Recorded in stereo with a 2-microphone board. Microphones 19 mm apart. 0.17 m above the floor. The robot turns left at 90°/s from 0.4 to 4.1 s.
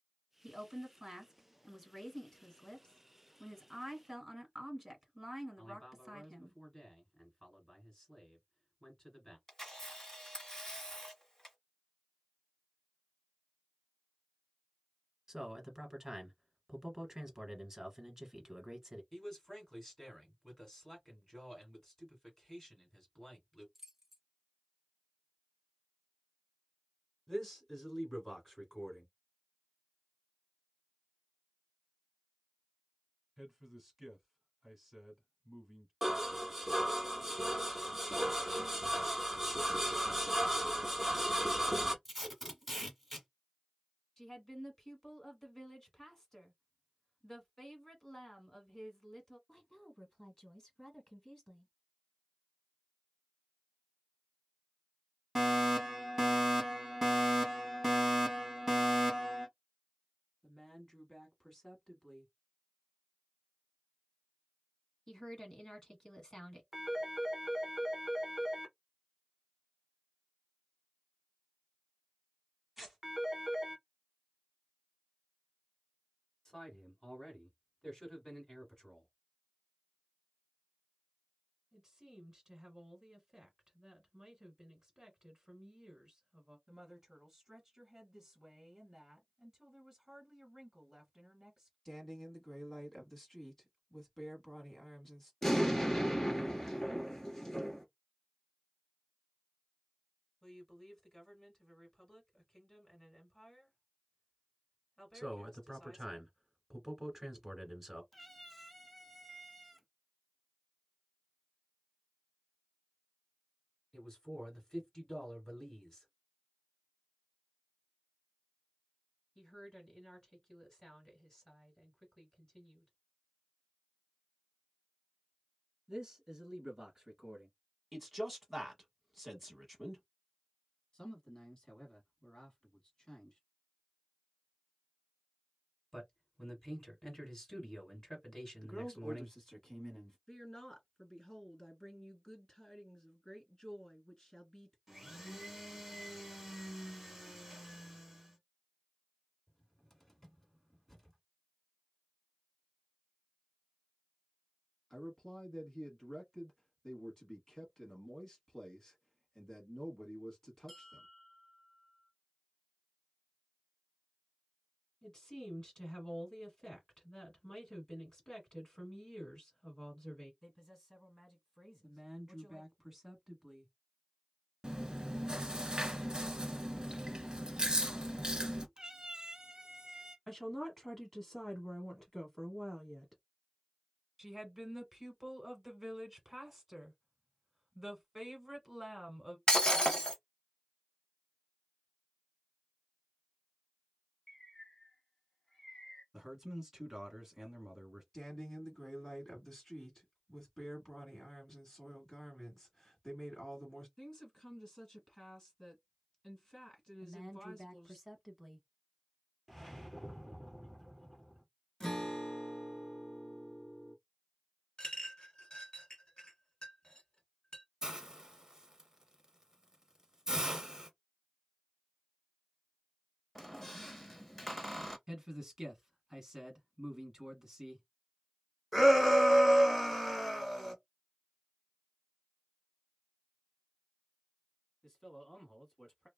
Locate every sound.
0.4 s a woman speaking: 40° right, 1.8 m; by 6.6 s 10° right, 1.8 m
5.6 s a man speaking: 20° left (ahead or behind), 1.9 m
9.5 s a camera shutter: 20° left (ahead or behind), 1.4 m
15.3 s a man speaking: 25° right (ahead or behind), 1.4 m
19.1 s a man speaking: 20° left (ahead or behind), 1.9 m
23.8 s keys jangling: 20° right (ahead or behind), 0.7 m
27.3 s a man speaking: 15° left (ahead or behind), 1.7 m
33.4 s a man speaking: 5° right (ahead or behind), 1.6 m
36.0 s dishes clattering: 10° right (ahead or behind), 0.9 m
42.0 s tape being pulled: 5° right (ahead or behind), 1.5 m
44.2 s a woman speaking: 20° left (ahead or behind), 1.2 m
49.5 s a woman speaking: 30° left (ahead or behind), 1.8 m
55.4 s a fire alarm: 10° right (ahead or behind), 2 m
60.4 s a woman speaking: 20° left (ahead or behind), 1.1 m
65.1 s a woman speaking: 35° left (ahead or behind), 1.5 m
66.7 s a phone ringing: 20° right (ahead or behind), 0.9 m
72.8 s tearing paper: 5° right (ahead or behind), 1.5 m
76.5 s a man speaking: 15° left (ahead or behind), 1.4 m
81.7 s a woman speaking: 20° right (ahead or behind), 1.2 m
86.7 s a woman speaking: 20° right (ahead or behind), 1.4 m
91.8 s a woman speaking: 20° left (ahead or behind), 1.0 m
95.4 s an explosion: 25° left (ahead or behind), 1.1 m
100.4 s a woman speaking: 25° left (ahead or behind), 1.8 m
105.1 s a man speaking: 5° right (ahead or behind), 1.4 m
108.1 s a cat meowing: 10° left (ahead or behind), 0.8 m
113.9 s a man speaking: 20° left (ahead or behind), 1.9 m
119.3 s a woman speaking: 25° left (ahead or behind), 2.0 m
125.9 s a man speaking: 25° right (ahead or behind), 1.3 m
127.9 s a man speaking: centre (ahead or behind), 1.1 m
130.9 s a man speaking: 40° left (ahead or behind), 1.5 m
135.9 s a man speaking: 20° left (ahead or behind), 1.9 m
138.6 s a man speaking: 20° left (ahead or behind), 1.2 m
140.3 s a woman speaking: 30° left (ahead or behind), 2 m
144.9 s a blender: 15° right (ahead or behind), 1.4 m
149.5 s a cupboard door: 10° left (ahead or behind), 1.5 m
154.9 s a man speaking: 15° left (ahead or behind), 1.0 m
160.7 s a bell: 20° left (ahead or behind), 1.2 m
165.0 s a woman speaking: 30° left (ahead or behind), 1.5 m
170.4 s a man speaking: 25° left (ahead or behind), 1.9 m
171.8 s a woman speaking: 20° right (ahead or behind), 1.6 m
174.6 s chewing: 50° right (ahead or behind), 0.9 m
178.8 s a cat meowing: 45° right (ahead or behind), 0.6 m
180.3 s a woman speaking: 5° left (ahead or behind), 1.3 m
184.2 s a woman speaking: 15° right (ahead or behind), 1.2 m
189.5 s breaking glass: 45° left (ahead or behind), 1.3 m
194.3 s a bird: 20° left (ahead or behind), 1.3 m
196.1 s a man speaking: 25° right (ahead or behind), 1.6 m
198.1 s a woman speaking: 20° left (ahead or behind), 1.6 m
204.0 s a woman speaking: 30° left (ahead or behind), 1.8 m
207.0 s a woman speaking: 5° right (ahead or behind), 1.0 m
209.5 s a whoosh: 5° left (ahead or behind), 1.0 m
211.8 s a guitar: 25° left (ahead or behind), 1.0 m
214.8 s a clink: 45° left (ahead or behind), 1.3 m
217.8 s a hiss: 35° right (ahead or behind), 0.9 m
223.3 s a squeak: 10° left (ahead or behind), 0.8 m
225.1 s a man speaking: 30° right (ahead or behind), 1.3 m
228.7 s a shout: centre (ahead or behind), 1.6 m
234.8 s a man speaking: 25° left (ahead or behind), 1.1 m